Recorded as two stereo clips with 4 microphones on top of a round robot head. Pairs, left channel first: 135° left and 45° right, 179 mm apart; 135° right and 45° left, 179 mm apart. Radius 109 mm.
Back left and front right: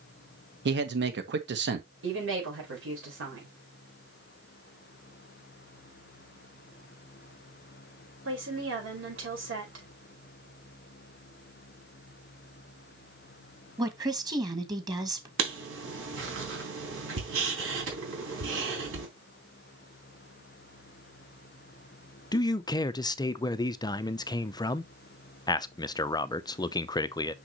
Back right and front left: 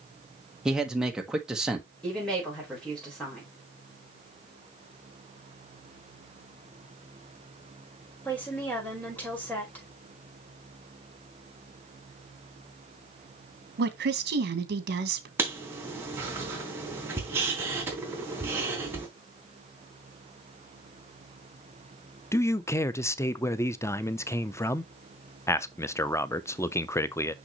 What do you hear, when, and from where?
0.7 s a man speaking: 40° right, 1.1 m
2.0 s a woman speaking: 50° right, 3.5 m
8.2 s a woman speaking: 50° right, 5 m
13.8 s a woman speaking: 20° left, 1.6 m
15.4 s writing: 30° right, 3 m
22.3 s a man speaking: 170° left, 0.5 m